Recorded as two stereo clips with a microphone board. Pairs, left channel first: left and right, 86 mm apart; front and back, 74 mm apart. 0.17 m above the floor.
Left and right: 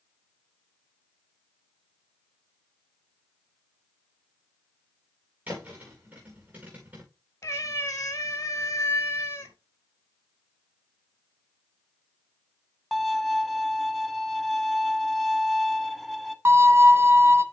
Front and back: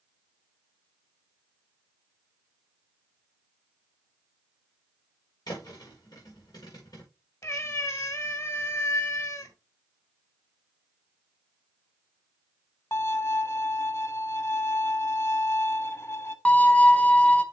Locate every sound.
5.5 s a thud: 25° right, 5.5 m
7.4 s a cat meowing: 40° left, 1.5 m
12.9 s a violin: straight ahead, 0.8 m
16.4 s a violin: 60° right, 1.2 m